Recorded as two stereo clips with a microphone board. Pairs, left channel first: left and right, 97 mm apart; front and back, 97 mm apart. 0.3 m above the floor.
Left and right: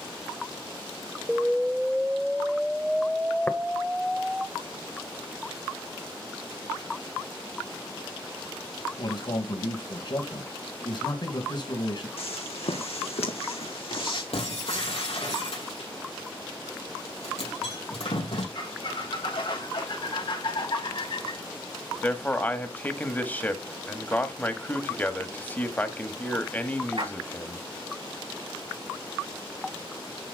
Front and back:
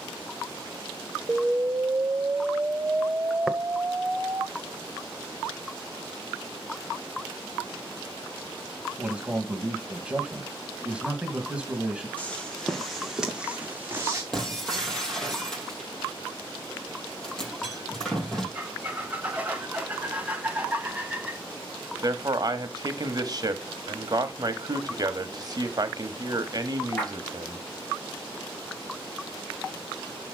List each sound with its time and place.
1.3 s an explosion: 170° right, 0.6 m
3.5 s tapping: 85° left, 0.9 m
9.0 s a man speaking: 105° left, 1.7 m
12.2 s footsteps: 75° left, 2.5 m; by 14.2 s 120° left, 2 m
14.3 s breaking glass: 85° left, 3.5 m
18.6 s a squeak: 105° left, 1.5 m
22.0 s a man speaking: 155° left, 1.4 m
27.0 s a splash: 70° right, 5.5 m